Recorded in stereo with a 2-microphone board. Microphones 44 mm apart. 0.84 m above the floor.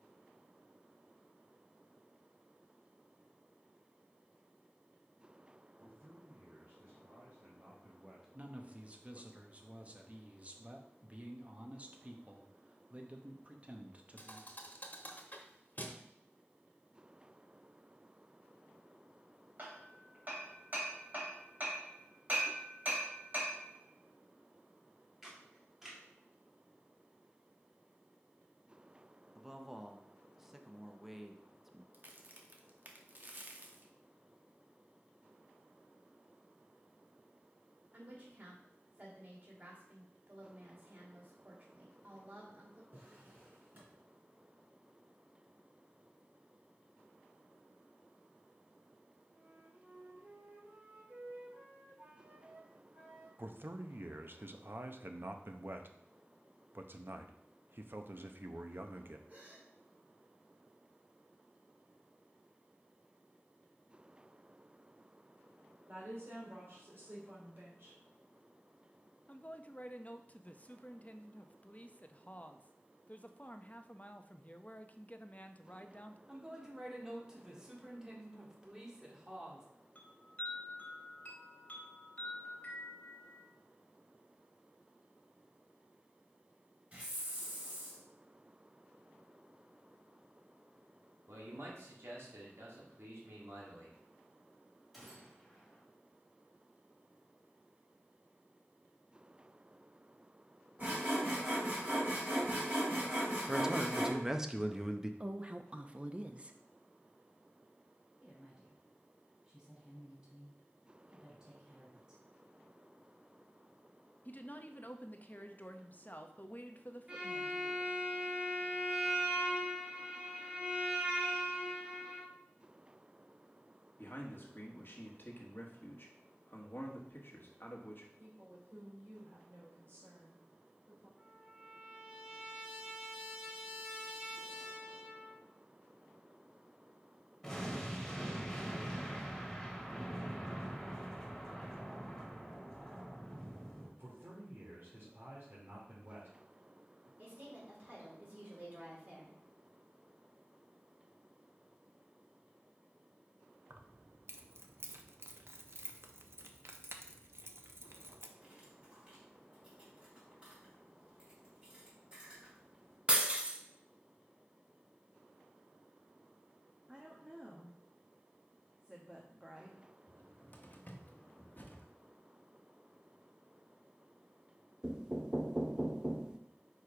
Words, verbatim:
None of these visitors was at ease, but, being honest people, they didn't pretend to be. Above all, Sycamore weighed its On which account, said the Major, grasping the little man's hand most cordially, all love, Uncle. For thirty years, his eyes had not been wet, but tonight he felt as if he were young again. That is Ambrosch asleep on the bench. I'm going to write a note to the superintendent of police at Hawes. There's a farm half a mile from here where I can get a man to ride down. I'm going to write a note to the superintendent of police at Hawes. Well, you might suggest that it doesn't please me mightily. For a time, the two masculine human beings. Oh, how awful it is. Here, my dear. She said handing it to me. You better take care of it. He did not even open the carriage door himself, but waited for the footman. Behind the screen where she had taken refuge hung one of the pictures out of which people with whom you have no concern. For thirty years, his eyes had not been wet. A statement of title is usually a dry affair. Said Button Bright.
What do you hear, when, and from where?
5.8 s a man speaking: 55° right (ahead or behind), 3 m; by 9.3 s 60° left (ahead or behind), 1.0 m
8.3 s a man speaking: 30° right (ahead or behind), 0.9 m
14.2 s a thud: 40° left (ahead or behind), 0.9 m
19.6 s hammering: 45° right (ahead or behind), 2 m
25.2 s a camera shutter: 10° right (ahead or behind), 2.5 m
29.4 s a man speaking: 5° right (ahead or behind), 0.6 m
31.9 s a crack: 45° right (ahead or behind), 0.9 m
37.9 s a woman speaking: 40° right (ahead or behind), 2.5 m
42.9 s a drawer: 40° right (ahead or behind), 2.5 m
49.3 s a flute: 50° right (ahead or behind), 2 m
53.4 s a man speaking: 50° right (ahead or behind), 0.6 m
59.3 s a gasp: 35° right (ahead or behind), 1.9 m
65.9 s a woman speaking: 55° right (ahead or behind), 3 m
69.3 s a man speaking: 35° left (ahead or behind), 0.5 m
76.3 s a man speaking: 15° right (ahead or behind), 1.7 m
80.0 s a chime: 35° left (ahead or behind), 1.6 m
86.9 s a hiss: 30° right (ahead or behind), 2 m
91.3 s a man speaking: 75° right (ahead or behind), 1.9 m
94.9 s a gunshot: 5° right (ahead or behind), 2.5 m
100.8 s sawing: 40° right (ahead or behind), 3 m
103.5 s a man speaking: 10° right (ahead or behind), 0.6 m
105.2 s a woman speaking: 25° right (ahead or behind), 0.6 m
108.2 s a woman speaking: 15° right (ahead or behind), 3 m
114.2 s a woman speaking: 40° left (ahead or behind), 0.6 m
117.1 s a violin: 25° right (ahead or behind), 2 m
124.0 s a man speaking: 50° left (ahead or behind), 1.3 m
128.2 s a woman speaking: 55° right (ahead or behind), 3.5 m
131.2 s a trumpet: 25° right (ahead or behind), 1.4 m
137.4 s an explosion: 10° left (ahead or behind), 1.3 m
144.0 s a man speaking: 55° right (ahead or behind), 1.9 m
147.2 s a woman speaking: 40° right (ahead or behind), 3 m
153.7 s keys jangling: 60° right (ahead or behind), 0.6 m
158.4 s cutlery clinking: 25° right (ahead or behind), 3 m
163.1 s breaking glass: 25° right (ahead or behind), 1.0 m
166.9 s a woman speaking: 15° right (ahead or behind), 0.9 m
170.1 s a cupboard door: 40° left (ahead or behind), 0.8 m
174.8 s knocking: 15° right (ahead or behind), 0.5 m